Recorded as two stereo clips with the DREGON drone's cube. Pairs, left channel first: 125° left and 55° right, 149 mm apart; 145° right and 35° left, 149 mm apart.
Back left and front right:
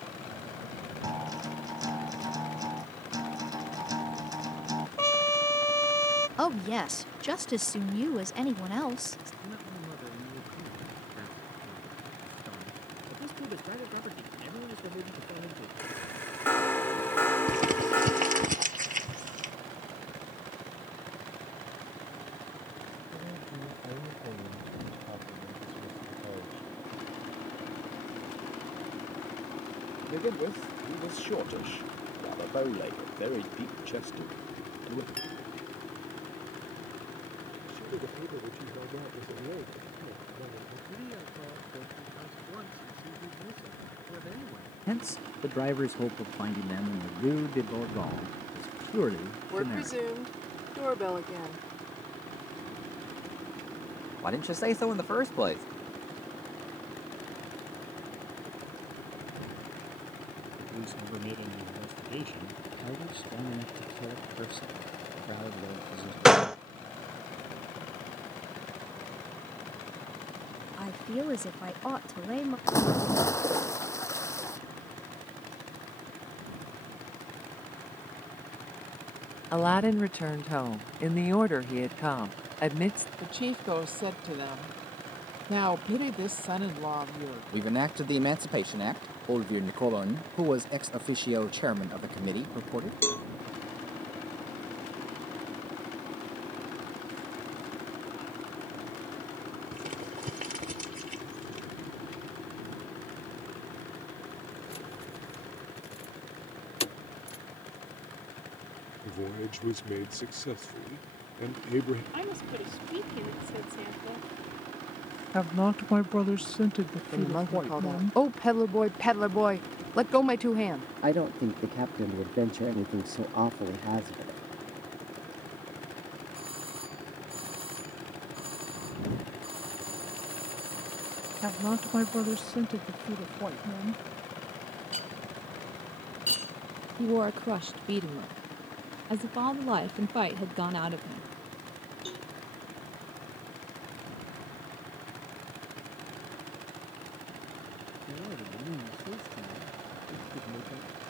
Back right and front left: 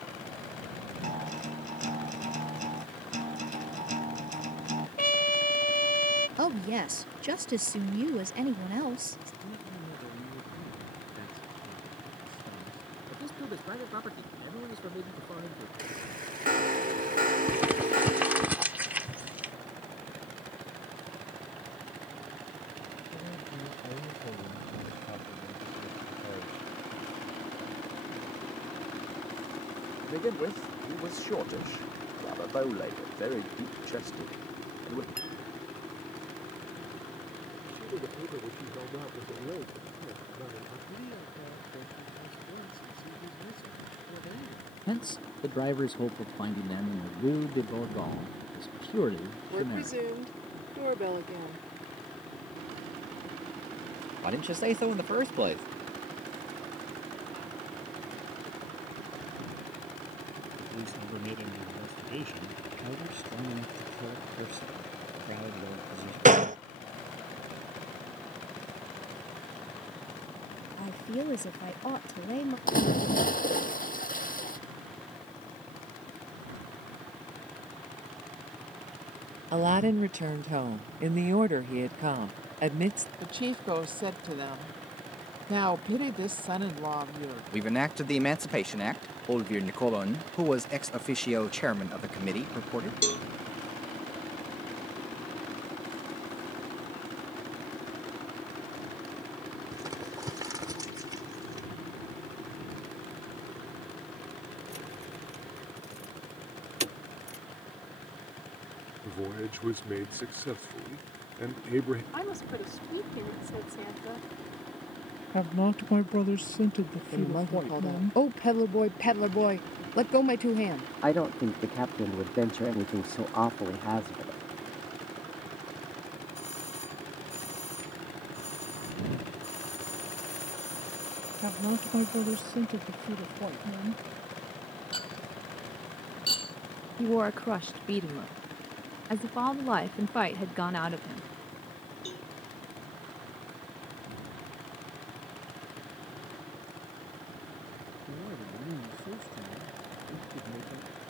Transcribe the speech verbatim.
Oh yes, just as soon you as anyone else. To begin with, he was shortish, rather bow-legged, very deep-chested, and with... See the paper that you held out was a rope. Hence, the driver's hope of finding them in the Rue de Bourgogne is purely generic. Resumed. Doorbell again. Why didn't you say so in the first place? Police never made any investigation. However, strong enough to kill a person. Crowd low position. I feel as if I ought to lay my... Aladdin returned home, in the order he had come. Amidst the chief ghost said to them, "Now pity this son-in-law of yours." We've enacted the Emancipation Act. Olivier Nicolon, who was ex officio chairman of the committee, reported. The voyage was made successful, and Abraham... I must put a speak in it, said Santa. Have not my brothers scented the food of white men? Oh, peddler boy, peddler boy, let go my two hands. I don't think the captain would venture anything so awfully hazardous. Have not my brothers scented the food of white men? He wore a crushed, beaten look, as if all the life and fight had gone out of him.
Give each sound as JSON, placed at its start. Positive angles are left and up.
{"t": 1.0, "sound": "a guitar", "azimuth_deg": 10}
{"t": 5.0, "sound": "a trumpet", "azimuth_deg": -165}
{"t": 6.4, "sound": "a woman speaking", "azimuth_deg": 40}
{"t": 9.4, "sound": "a man speaking", "azimuth_deg": -135}
{"t": 13.1, "sound": "a man speaking", "azimuth_deg": -25}
{"t": 15.8, "sound": "a chime", "azimuth_deg": 50}
{"t": 17.5, "sound": "crumpling", "azimuth_deg": -45}
{"t": 23.1, "sound": "a man speaking", "azimuth_deg": -100}
{"t": 30.1, "sound": "a man speaking", "azimuth_deg": 150}
{"t": 35.2, "sound": "a clink", "azimuth_deg": 40}
{"t": 37.6, "sound": "a man speaking", "azimuth_deg": -40}
{"t": 40.9, "sound": "a man speaking", "azimuth_deg": -135}
{"t": 44.9, "sound": "a man speaking", "azimuth_deg": -175}
{"t": 49.5, "sound": "a woman speaking", "azimuth_deg": 35}
{"t": 54.2, "sound": "a man speaking", "azimuth_deg": 55}
{"t": 60.6, "sound": "a man speaking", "azimuth_deg": -5}
{"t": 62.6, "sound": "a man speaking", "azimuth_deg": 70}
{"t": 66.2, "sound": "a gunshot", "azimuth_deg": 30}
{"t": 70.8, "sound": "a woman speaking", "azimuth_deg": -150}
{"t": 72.7, "sound": "a splash", "azimuth_deg": -165}
{"t": 79.5, "sound": "a woman speaking", "azimuth_deg": 45}
{"t": 83.2, "sound": "a woman speaking", "azimuth_deg": -10}
{"t": 87.5, "sound": "a man speaking", "azimuth_deg": -60}
{"t": 93.0, "sound": "a cowbell", "azimuth_deg": -160}
{"t": 99.7, "sound": "crumpling", "azimuth_deg": -30}
{"t": 104.7, "sound": "keys jangling", "azimuth_deg": 75}
{"t": 109.0, "sound": "a man speaking", "azimuth_deg": 110}
{"t": 112.1, "sound": "a woman speaking", "azimuth_deg": -80}
{"t": 115.3, "sound": "a woman speaking", "azimuth_deg": -150}
{"t": 117.1, "sound": "a woman speaking", "azimuth_deg": -150}
{"t": 121.0, "sound": "a woman speaking", "azimuth_deg": -65}
{"t": 126.3, "sound": "a doorbell", "azimuth_deg": -105}
{"t": 131.4, "sound": "a woman speaking", "azimuth_deg": 30}
{"t": 134.9, "sound": "a clink", "azimuth_deg": -90}
{"t": 137.0, "sound": "a woman speaking", "azimuth_deg": -70}
{"t": 142.1, "sound": "a cowbell", "azimuth_deg": -105}
{"t": 148.1, "sound": "a man speaking", "azimuth_deg": 10}